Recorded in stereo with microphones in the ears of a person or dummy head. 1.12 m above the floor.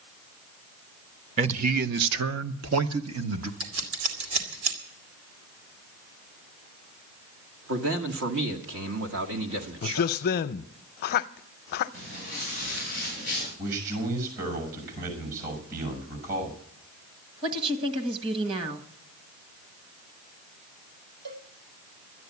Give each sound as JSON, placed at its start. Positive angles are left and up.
{"t": 1.4, "sound": "a man speaking", "side_deg": -35, "distance_m": 0.9}
{"t": 3.6, "sound": "scissors", "side_deg": -85, "distance_m": 2.5}
{"t": 7.7, "sound": "a man speaking", "side_deg": -75, "distance_m": 1.7}
{"t": 9.8, "sound": "a man speaking", "side_deg": 50, "distance_m": 0.5}
{"t": 11.9, "sound": "footsteps", "side_deg": -60, "distance_m": 9.0}
{"t": 13.6, "sound": "a man speaking", "side_deg": -50, "distance_m": 6.5}
{"t": 17.4, "sound": "a woman speaking", "side_deg": -30, "distance_m": 1.7}
{"t": 21.2, "sound": "a cowbell", "side_deg": -60, "distance_m": 1.4}